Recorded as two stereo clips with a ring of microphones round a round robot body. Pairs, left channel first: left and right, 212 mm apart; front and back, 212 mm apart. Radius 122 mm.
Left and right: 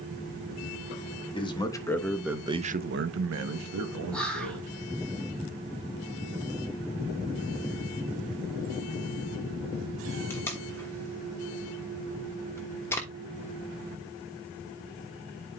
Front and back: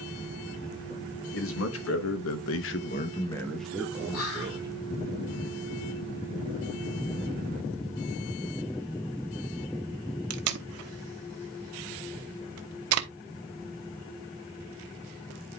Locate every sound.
1.3 s a man speaking: 25° left, 1.7 m; by 4.7 s 110° right, 2 m
4.1 s whispering: 5° left, 3 m
10.3 s tape being pulled: 170° left, 1.0 m